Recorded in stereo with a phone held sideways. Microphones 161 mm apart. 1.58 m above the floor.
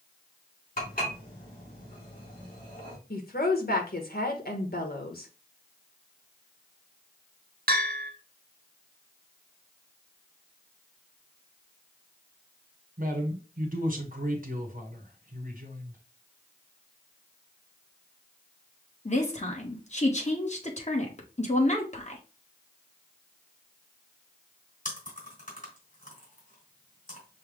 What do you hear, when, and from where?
0.8 s dishes clattering: 65° left (ahead or behind), 3 m
3.1 s a woman speaking: 75° left (ahead or behind), 1.4 m
7.7 s a bell: 75° right (ahead or behind), 0.7 m
13.0 s a man speaking: 60° right (ahead or behind), 1.4 m
19.1 s a woman speaking: 45° left (ahead or behind), 1.5 m
24.9 s chewing: 55° left (ahead or behind), 2.5 m